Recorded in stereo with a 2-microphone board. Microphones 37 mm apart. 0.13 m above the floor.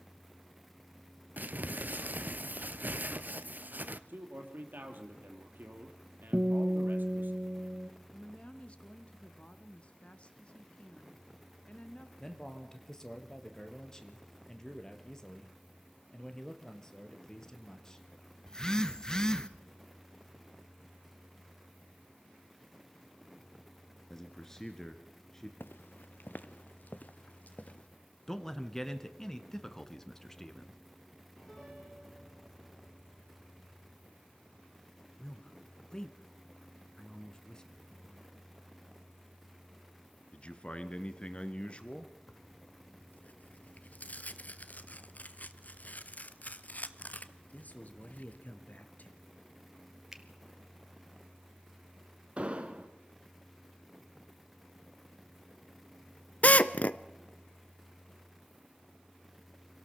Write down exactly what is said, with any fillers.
Two or three thousand of them were killed, and all the rest missing. And the man is going to the bottom as fast as he can, and enough. Then Balin took the sword by the girdle and sheath, and drew it out easily. And when he looked on the sword, it pleased him much. As he perceived her, she... Don't let him get into any difficulties, Mister Stevens. No, wait, I almost whispered. Did you find anything unusual? This was what he had come back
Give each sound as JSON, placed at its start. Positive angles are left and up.
{"t": 1.4, "sound": "crumpling", "side_deg": -55, "distance_m": 0.8}
{"t": 4.1, "sound": "a man speaking", "side_deg": -65, "distance_m": 2.5}
{"t": 6.3, "sound": "a guitar", "side_deg": -40, "distance_m": 1.4}
{"t": 8.1, "sound": "a woman speaking", "side_deg": 35, "distance_m": 1.3}
{"t": 12.2, "sound": "a man speaking", "side_deg": 15, "distance_m": 2.5}
{"t": 18.5, "sound": "a phone buzzing", "side_deg": 20, "distance_m": 0.8}
{"t": 24.1, "sound": "a man speaking", "side_deg": 10, "distance_m": 1.6}
{"t": 25.6, "sound": "footsteps", "side_deg": 85, "distance_m": 0.9}
{"t": 28.3, "sound": "a man speaking", "side_deg": 10, "distance_m": 1.4}
{"t": 31.4, "sound": "a piano", "side_deg": 15, "distance_m": 8.0}
{"t": 35.2, "sound": "a man speaking", "side_deg": 20, "distance_m": 1.1}
{"t": 40.3, "sound": "a man speaking", "side_deg": 35, "distance_m": 1.4}
{"t": 42.3, "sound": "tearing paper", "side_deg": 50, "distance_m": 0.9}
{"t": 47.5, "sound": "a man speaking", "side_deg": 50, "distance_m": 2.0}
{"t": 50.1, "sound": "a finger snap", "side_deg": -10, "distance_m": 1.5}
{"t": 52.4, "sound": "an explosion", "side_deg": -35, "distance_m": 1.7}
{"t": 56.4, "sound": "a drill", "side_deg": 45, "distance_m": 0.7}